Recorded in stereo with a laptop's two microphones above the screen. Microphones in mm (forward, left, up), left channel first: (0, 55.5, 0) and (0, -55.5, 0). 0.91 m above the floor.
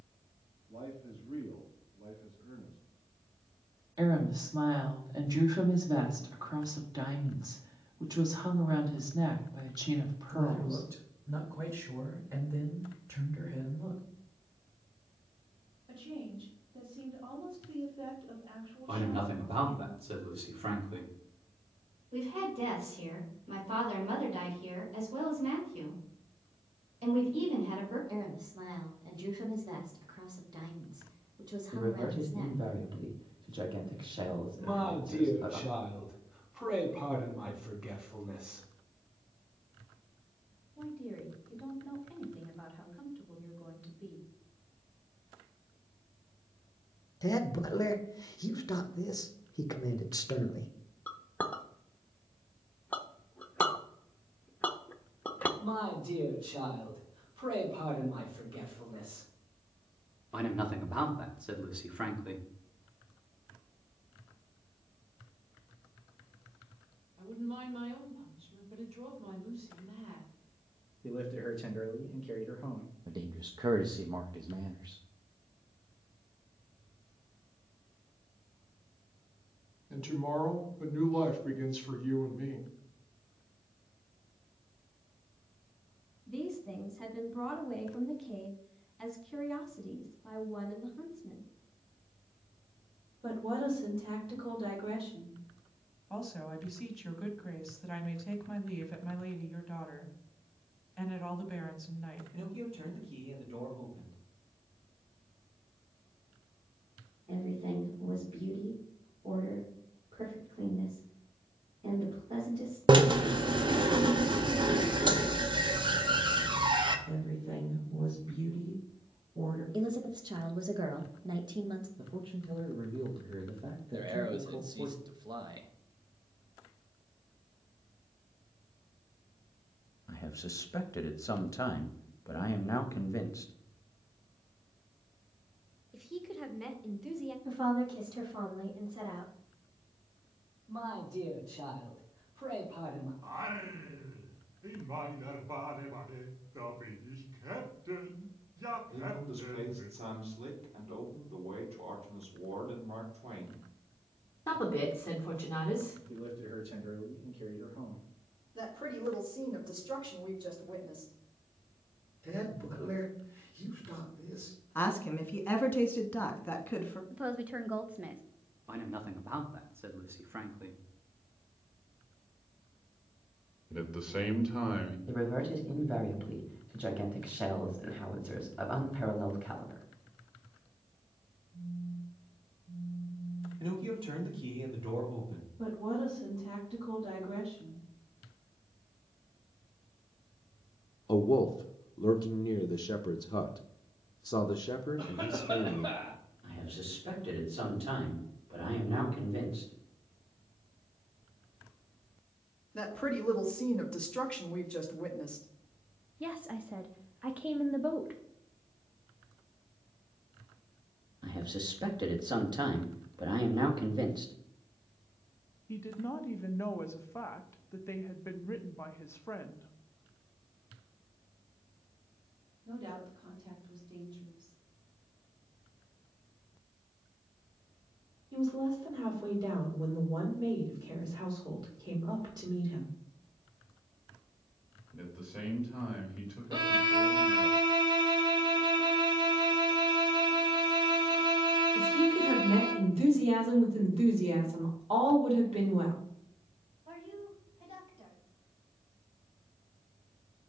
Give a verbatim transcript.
Life is real, life is earnest. Aramis smiled and drew from his vest a cross of diamonds, which was hung around his neck by a chain of pearls. Claire looked, not quite sure, and then turned her head and looked. A change that seemed almost the effect of actual... I know nothing about that, said Lucy frankly. We've had deaths here. My father and mother died here, as well as Matthew. And we've even had a birth... Aramis smiled and drew from his vest a cross of diamonds, which was hung around his neck. Invariably to gigantic shells. My dear child, pray pardon my forgetfulness. Why, dearie, you don't know anything about how comfortable you're going to be. Dad Butler, you stop this, he commanded sternly. My dear child, pray pardon my forgetfulness. I know nothing about that, said Lucy frankly. I wouldn't mind my own punishment, but it drove my Lucy mad. He lifted her tenderly and carried her home. A dangerous courtesy marked his manners. And tomorrow, a new life begins for you and me. These things had been brought away from the cave as curiosities by one of the huntsmen. But what a syntactical digression. Also, I beseech your good grace that I may take my leave at my lady your daughter, and at all the barons and knights. Pinocchio turned the key and the door opened. Everything was beauty, order, perfect cleanness, and the pleasantest... Everything was beauty, order... Elizabeth's child was a girl, nineteen months... The fortune teller revealed to her the fact that... Their arrows had ceased to fly. I have suspected it some time, but I am now convinced. If he could have met enthusiasm... Her father kissed her fondly and set out. My dear child, pray pardon my... I, in meiner Badewanne, da bin ich Captain. Ja, Captain. He displaced Sam Slick and opened the way to Artemis Ward and Mark Twain. Stop a bit, said Fortunatus. He lifted her tenderly and carried her home. That pretty little scene of destruction we've just witnessed. Dad Butler, you stop this. Ask him if he ever tasted duck that could for... Suppose we turn goldsmith. I know nothing about that, said Lucy frankly. And at the same time... They reverted invariably to gigantic shells and howitzers of unparalleled caliber. Pinocchio turned the key and the door opened. But what a syntactical digression. A wolf, lurking near the shepherd's hut, saw the shepherd and his family. I have suspected it some time, but I am now convinced. That pretty little scene of destruction we've just witnessed. Yes, I said. I came in the boat. I have suspected it some time, but I am now convinced. He did not even know as a fact that they had been written by his friend. No doubt the contact was dangerous. He was less than halfway down when the one maid of Kara's household came up to meet him. And at the same time, he took up If he could have met enthusiasm with enthusiasm, all would have been well. Are you a doctor?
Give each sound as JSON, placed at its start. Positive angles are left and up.
{"t": 0.7, "sound": "a man speaking", "side_deg": -75, "distance_m": 4.0}
{"t": 4.0, "sound": "a woman speaking", "side_deg": -35, "distance_m": 1.9}
{"t": 10.3, "sound": "a man speaking", "side_deg": -25, "distance_m": 3.0}
{"t": 15.9, "sound": "a woman speaking", "side_deg": -50, "distance_m": 2.0}
{"t": 18.9, "sound": "a man speaking", "side_deg": -60, "distance_m": 1.8}
{"t": 22.1, "sound": "a woman speaking", "side_deg": -70, "distance_m": 3.5}
{"t": 28.1, "sound": "a woman speaking", "side_deg": -35, "distance_m": 1.5}
{"t": 31.7, "sound": "a man speaking", "side_deg": -50, "distance_m": 1.9}
{"t": 34.6, "sound": "a man speaking", "side_deg": -5, "distance_m": 2.5}
{"t": 40.8, "sound": "a woman speaking", "side_deg": -10, "distance_m": 2.5}
{"t": 47.2, "sound": "a man speaking", "side_deg": 35, "distance_m": 0.8}
{"t": 51.1, "sound": "a clink", "side_deg": 15, "distance_m": 0.7}
{"t": 55.6, "sound": "a man speaking", "side_deg": -50, "distance_m": 2.5}
{"t": 60.3, "sound": "a man speaking", "side_deg": -10, "distance_m": 1.1}
{"t": 67.2, "sound": "a woman speaking", "side_deg": -75, "distance_m": 2.5}
{"t": 71.0, "sound": "a man speaking", "side_deg": 0, "distance_m": 0.7}
{"t": 73.1, "sound": "a man speaking", "side_deg": -40, "distance_m": 0.6}
{"t": 79.9, "sound": "a woman speaking", "side_deg": -10, "distance_m": 2.5}
{"t": 86.3, "sound": "a woman speaking", "side_deg": 0, "distance_m": 1.8}
{"t": 93.2, "sound": "a woman speaking", "side_deg": -60, "distance_m": 3.0}
{"t": 96.1, "sound": "a woman speaking", "side_deg": 0, "distance_m": 1.7}
{"t": 102.3, "sound": "a man speaking", "side_deg": -65, "distance_m": 2.0}
{"t": 107.3, "sound": "a woman speaking", "side_deg": -70, "distance_m": 3.0}
{"t": 112.9, "sound": "a drill", "side_deg": -45, "distance_m": 0.5}
{"t": 117.1, "sound": "a woman speaking", "side_deg": -45, "distance_m": 3.5}
{"t": 119.7, "sound": "a woman speaking", "side_deg": -40, "distance_m": 0.9}
{"t": 122.0, "sound": "a man speaking", "side_deg": -55, "distance_m": 1.1}
{"t": 123.9, "sound": "a man speaking", "side_deg": -40, "distance_m": 0.9}
{"t": 130.1, "sound": "a man speaking", "side_deg": 30, "distance_m": 0.9}
{"t": 135.9, "sound": "a woman speaking", "side_deg": 0, "distance_m": 1.1}
{"t": 137.4, "sound": "a woman speaking", "side_deg": -45, "distance_m": 2.0}
{"t": 140.7, "sound": "a man speaking", "side_deg": -40, "distance_m": 2.0}
{"t": 143.2, "sound": "singing", "side_deg": -30, "distance_m": 1.1}
{"t": 148.9, "sound": "a man speaking", "side_deg": -70, "distance_m": 2.0}
{"t": 154.5, "sound": "a woman speaking", "side_deg": 20, "distance_m": 1.4}
{"t": 156.1, "sound": "a man speaking", "side_deg": -75, "distance_m": 4.0}
{"t": 158.6, "sound": "a woman speaking", "side_deg": -50, "distance_m": 3.0}
{"t": 162.2, "sound": "a man speaking", "side_deg": -25, "distance_m": 2.5}
{"t": 164.8, "sound": "a woman speaking", "side_deg": 15, "distance_m": 1.3}
{"t": 167.1, "sound": "a woman speaking", "side_deg": -15, "distance_m": 0.6}
{"t": 168.7, "sound": "a man speaking", "side_deg": -20, "distance_m": 1.0}
{"t": 173.7, "sound": "a man speaking", "side_deg": -5, "distance_m": 1.4}
{"t": 175.1, "sound": "a man speaking", "side_deg": -10, "distance_m": 2.5}
{"t": 181.5, "sound": "a phone buzzing", "side_deg": -75, "distance_m": 3.5}
{"t": 183.6, "sound": "a man speaking", "side_deg": -50, "distance_m": 2.5}
{"t": 185.6, "sound": "a woman speaking", "side_deg": -70, "distance_m": 4.0}
{"t": 191.1, "sound": "a man speaking", "side_deg": 35, "distance_m": 0.6}
{"t": 195.0, "sound": "a cough", "side_deg": -40, "distance_m": 1.1}
{"t": 196.4, "sound": "a man speaking", "side_deg": -65, "distance_m": 3.0}
{"t": 202.8, "sound": "a woman speaking", "side_deg": 10, "distance_m": 1.0}
{"t": 206.2, "sound": "a woman speaking", "side_deg": -15, "distance_m": 0.7}
{"t": 211.2, "sound": "a man speaking", "side_deg": -40, "distance_m": 1.3}
{"t": 215.7, "sound": "a woman speaking", "side_deg": 25, "distance_m": 0.5}
{"t": 222.7, "sound": "a woman speaking", "side_deg": -45, "distance_m": 1.8}
{"t": 228.3, "sound": "a woman speaking", "side_deg": -40, "distance_m": 2.5}
{"t": 234.9, "sound": "a man speaking", "side_deg": -15, "distance_m": 1.7}
{"t": 236.5, "sound": "a violin", "side_deg": -40, "distance_m": 1.1}
{"t": 241.8, "sound": "a woman speaking", "side_deg": -70, "distance_m": 3.0}
{"t": 246.8, "sound": "a woman speaking", "side_deg": -70, "distance_m": 4.0}